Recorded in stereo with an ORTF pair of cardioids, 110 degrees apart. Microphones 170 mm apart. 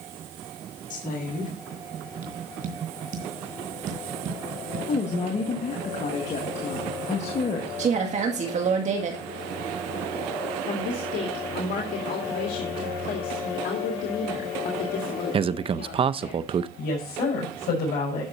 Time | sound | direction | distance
0.9 | a woman speaking | 50° left | 7 m
2.2 | tapping | 50° right | 3 m
4.9 | a woman speaking | 40° left | 2.0 m
7.8 | a woman speaking | 45° right | 2 m
10.7 | a woman speaking | 55° left | 2.5 m
15.3 | a man speaking | 35° right | 0.6 m
16.8 | a woman speaking | 60° left | 5.5 m